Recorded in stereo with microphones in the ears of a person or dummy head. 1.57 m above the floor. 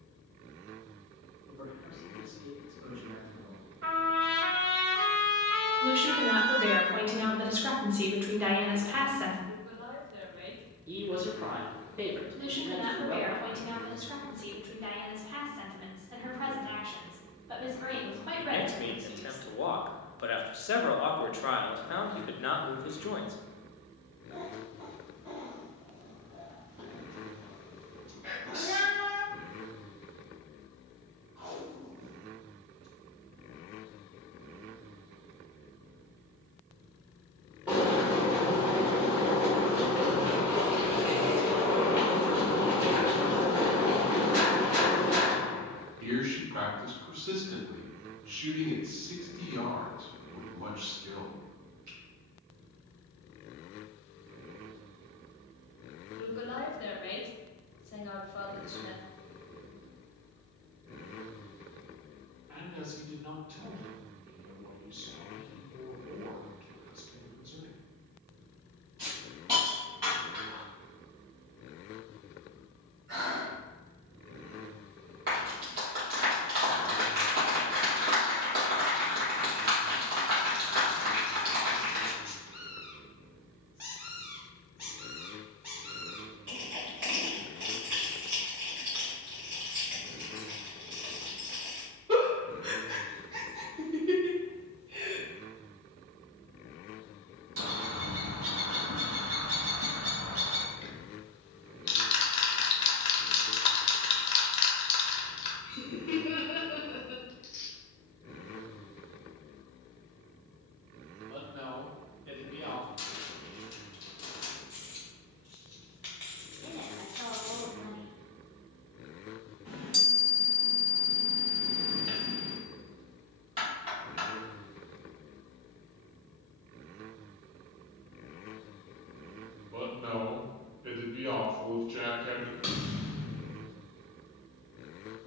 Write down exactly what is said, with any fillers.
Lucian could not forbear pointing out the discrepancy between Diana's past sense. He was her prime favorite, Lucian could not forbear pointing out the discrepancy between Diana's past sentiments and her present actions, but Miss Vrain was quite ready Next to made an excuse. attempt to walk, but after several awkward trials found he could not move his joints. Here she practiced persistently, shooting at sixty yards with much skill. Look alive there, mate, sang out Father Smith. And as he did not tell him any of what he saw, he forebore to ask him concerning it. But no, it'll be off. In it, I saw a roll of money. But no, it'd be awful if Jack had to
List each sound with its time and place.
1.5 s a man speaking: 10° right (ahead or behind), 0.8 m; by 3.7 s 85° right, 1.3 m
3.8 s a trumpet: 60° right (ahead or behind), 1.1 m
5.8 s a woman speaking: 10° right (ahead or behind), 1.0 m
9.4 s a woman speaking: 65° right (ahead or behind), 0.9 m
10.9 s a woman speaking: 15° right (ahead or behind), 1.1 m
12.3 s a woman speaking: 25° right (ahead or behind), 0.9 m
18.4 s a man speaking: 60° left (ahead or behind), 0.6 m
24.3 s a cat meowing: 40° right (ahead or behind), 1.4 m
28.2 s whispering: 10° right (ahead or behind), 1.3 m
31.4 s tape being pulled: 25° right (ahead or behind), 0.9 m
37.7 s boiling: 10° right (ahead or behind), 1.1 m
44.3 s a gunshot: 40° right (ahead or behind), 1.1 m
46.0 s a man speaking: 85° right, 1.0 m
51.9 s a finger snap: 45° right (ahead or behind), 1.5 m
56.2 s a woman speaking: 65° left (ahead or behind), 0.8 m
62.5 s a man speaking: 10° right (ahead or behind), 1.1 m
69.0 s a hiss: 15° right (ahead or behind), 1.2 m
73.1 s breathing: 55° right (ahead or behind), 1.5 m
75.3 s a clap: 55° right (ahead or behind), 1.3 m
82.2 s a squeak: 10° right (ahead or behind), 1.0 m
86.5 s crushing: 55° right (ahead or behind), 1.6 m
92.1 s a giggle: 30° right (ahead or behind), 1.0 m
97.6 s a bird: 70° right (ahead or behind), 0.6 m
100.8 s ticking: 30° left (ahead or behind), 0.7 m
105.7 s laughter: 50° left (ahead or behind), 0.6 m
107.3 s tearing paper: 55° left (ahead or behind), 1.0 m
111.3 s a man speaking: 65° right (ahead or behind), 1.3 m
113.0 s a cupboard door: 30° left (ahead or behind), 0.6 m
114.7 s a dropped coin: 5° right (ahead or behind), 1.3 m
116.6 s a woman speaking: 20° right (ahead or behind), 1.4 m
119.7 s a chime: 25° right (ahead or behind), 2.0 m
123.6 s knocking: 30° right (ahead or behind), 1.5 m
129.7 s a man speaking: 25° right (ahead or behind), 1.0 m
132.6 s a thud: 10° right (ahead or behind), 1.8 m